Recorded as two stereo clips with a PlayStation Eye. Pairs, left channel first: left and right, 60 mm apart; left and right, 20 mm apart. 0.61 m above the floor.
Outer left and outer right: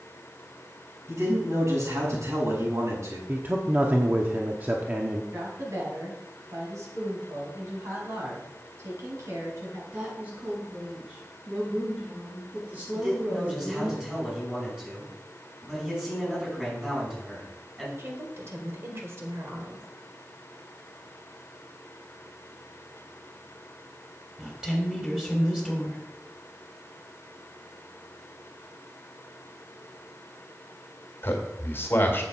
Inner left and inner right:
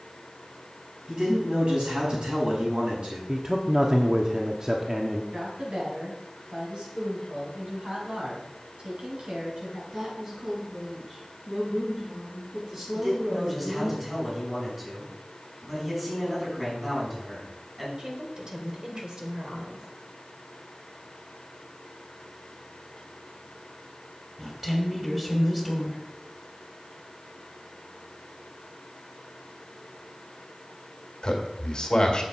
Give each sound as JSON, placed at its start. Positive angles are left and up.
{"t": 1.1, "sound": "a man speaking", "side_deg": -55, "distance_m": 5.5}
{"t": 3.3, "sound": "a man speaking", "side_deg": -30, "distance_m": 0.9}
{"t": 5.3, "sound": "a woman speaking", "side_deg": -55, "distance_m": 4.0}
{"t": 9.9, "sound": "a woman speaking", "side_deg": -25, "distance_m": 6.0}
{"t": 12.9, "sound": "a man speaking", "side_deg": -10, "distance_m": 6.0}
{"t": 18.0, "sound": "a woman speaking", "side_deg": -45, "distance_m": 2.0}
{"t": 24.4, "sound": "a woman speaking", "side_deg": -5, "distance_m": 3.0}
{"t": 31.2, "sound": "a man speaking", "side_deg": 40, "distance_m": 2.0}